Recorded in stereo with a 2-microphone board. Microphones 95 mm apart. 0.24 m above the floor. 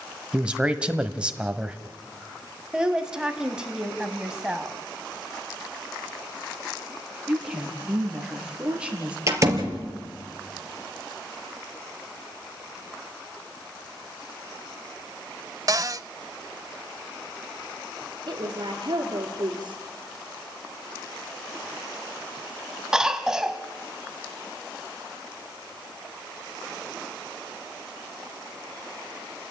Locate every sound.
0.3 s a man speaking: 15° right (ahead or behind), 1.0 m
2.7 s a woman speaking: 10° right (ahead or behind), 1.6 m
7.3 s a woman speaking: 10° right (ahead or behind), 4 m
9.3 s a door slam: 35° right (ahead or behind), 4 m
15.7 s a cupboard door: 45° right (ahead or behind), 0.5 m
18.3 s a woman speaking: 50° right (ahead or behind), 5 m
22.9 s a cough: 5° right (ahead or behind), 1.4 m